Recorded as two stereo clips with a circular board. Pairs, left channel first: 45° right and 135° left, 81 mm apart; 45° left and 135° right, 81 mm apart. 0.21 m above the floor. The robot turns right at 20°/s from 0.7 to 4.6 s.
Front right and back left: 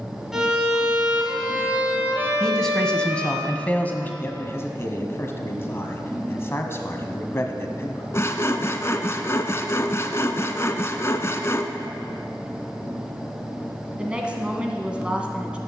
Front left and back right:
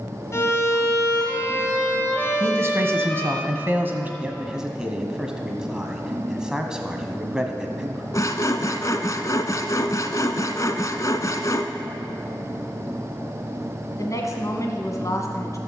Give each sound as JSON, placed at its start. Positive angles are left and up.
{"t": 0.3, "sound": "a violin", "azimuth_deg": 55, "distance_m": 1.7}
{"t": 2.4, "sound": "a man speaking", "azimuth_deg": -125, "distance_m": 1.2}
{"t": 4.2, "sound": "a man speaking", "azimuth_deg": -70, "distance_m": 1.1}
{"t": 8.1, "sound": "sawing", "azimuth_deg": 5, "distance_m": 0.6}
{"t": 14.0, "sound": "a woman speaking", "azimuth_deg": 65, "distance_m": 1.6}